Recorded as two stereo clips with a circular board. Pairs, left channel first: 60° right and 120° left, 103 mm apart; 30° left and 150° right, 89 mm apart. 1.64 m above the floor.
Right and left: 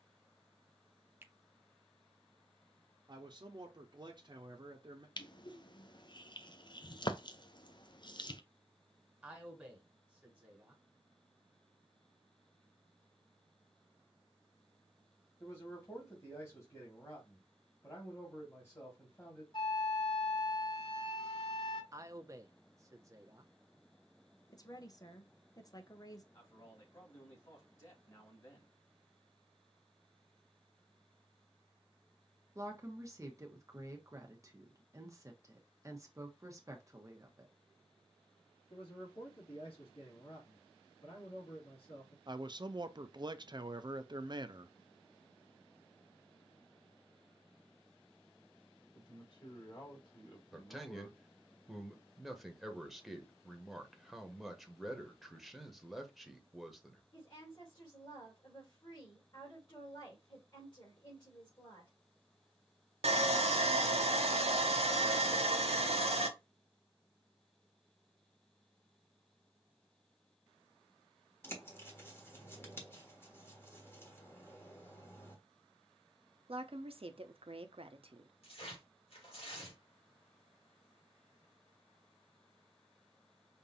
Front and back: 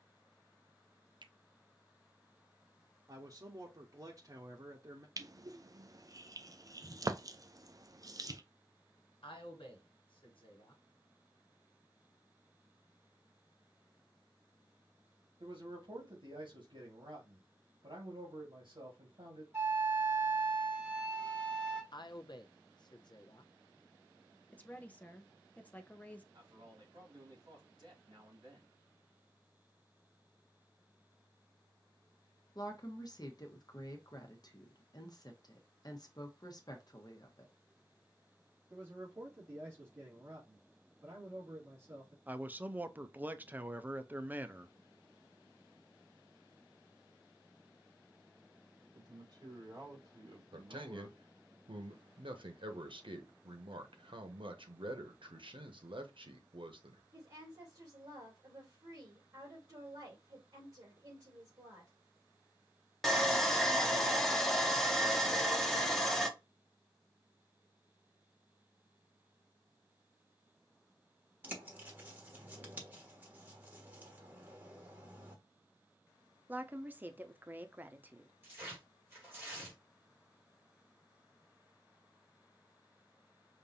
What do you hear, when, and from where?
1.2 s a finger snap: 175° right, 0.5 m
3.1 s a man speaking: 160° left, 0.7 m
5.2 s crushing: 100° right, 0.5 m
9.2 s a man speaking: 45° left, 1.6 m
15.4 s a man speaking: 125° right, 1.9 m
19.5 s a flute: 90° right, 2.5 m
21.9 s a man speaking: 60° left, 0.6 m
24.5 s a woman speaking: 35° right, 0.7 m
26.3 s a man speaking: 110° right, 3 m
32.5 s a woman speaking: 65° left, 1.0 m
38.7 s a man speaking: 85° right, 2 m
42.3 s a man speaking: 145° left, 0.5 m
48.9 s a man speaking: 105° right, 2.5 m
50.5 s a man speaking: 150° right, 1.0 m
57.1 s a woman speaking: 105° right, 3 m
63.0 s sawing: 115° left, 0.8 m
71.4 s a bird: 105° right, 1.4 m
76.5 s a woman speaking: 140° left, 0.7 m
78.4 s tearing paper: 85° right, 2.5 m